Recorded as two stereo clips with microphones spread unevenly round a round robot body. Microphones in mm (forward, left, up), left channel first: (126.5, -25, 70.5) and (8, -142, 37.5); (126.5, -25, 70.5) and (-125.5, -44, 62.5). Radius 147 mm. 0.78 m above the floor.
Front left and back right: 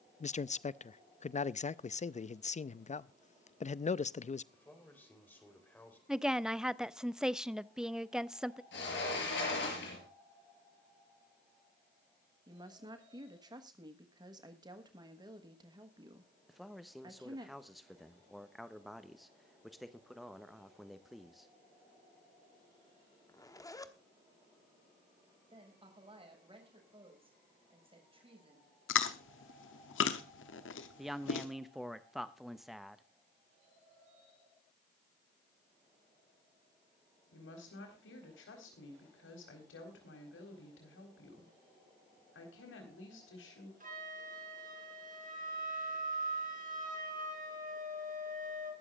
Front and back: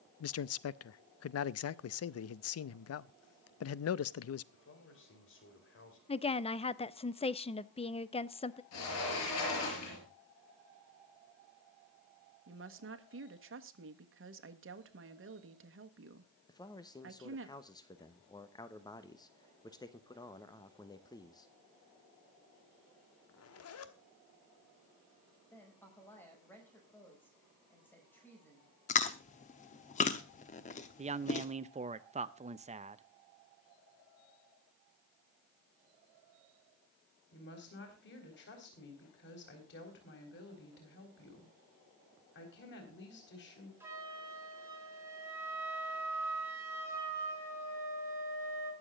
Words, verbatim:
Mister Inspector could not exactly say that he had seen him go, but had noticed that he was. Again, I had that sensation of being against something. You must not fear to trust me because I doubt my ability to help you. The flowers seem I sort cannot... of houses for them, or outer bodies, which they can put on or off when they please. Then Athaliah rent her clothes and said treason. The young man leaned forward, thoughtful and sad. You must not fear to trust me because I doubt my ability to help you. I can at least issue...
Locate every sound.
0.2 s a man speaking: 10° right, 0.6 m
4.5 s a man speaking: 35° right, 4 m
6.1 s a woman speaking: 60° right, 0.7 m
8.7 s a sliding door: 40° left, 6.5 m
12.5 s a woman speaking: 175° left, 1.5 m
16.5 s a man speaking: 65° right, 1.1 m
23.3 s a zipper: 30° right, 1.2 m
25.5 s a woman speaking: 80° right, 5.5 m
28.9 s chewing: 70° left, 0.7 m
31.0 s a woman speaking: 160° left, 0.7 m
37.3 s a woman speaking: 55° left, 4 m
43.8 s a flute: 95° right, 4.5 m